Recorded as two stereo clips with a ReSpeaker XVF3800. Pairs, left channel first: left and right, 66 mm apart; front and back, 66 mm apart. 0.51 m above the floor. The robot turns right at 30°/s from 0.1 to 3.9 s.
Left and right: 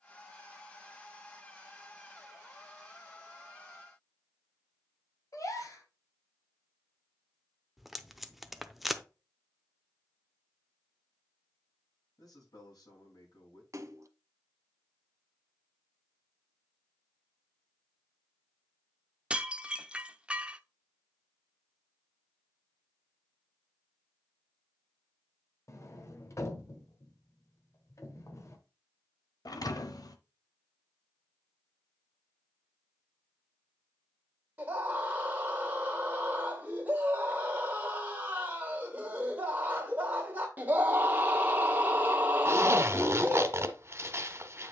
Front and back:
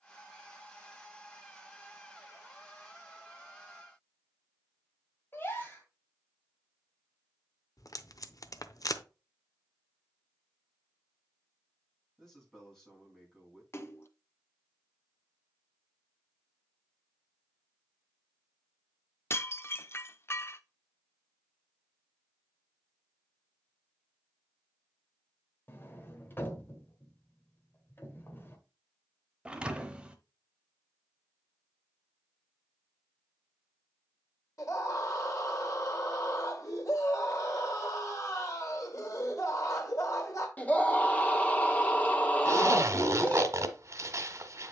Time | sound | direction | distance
5.3 | a gasp | 55° left | 2 m
7.8 | tape being pulled | straight ahead | 0.7 m
12.2 | a man speaking | 85° left | 5 m
13.7 | a splash | 50° right | 0.9 m
19.3 | dishes clattering | 25° right | 0.6 m
25.7 | a sliding door | 55° left | 1.3 m
29.4 | a thud | 105° left | 0.9 m
34.6 | a scream | 30° right | 2 m
40.6 | a scream | 50° right | 1.0 m
42.5 | a zipper | 140° right | 1.1 m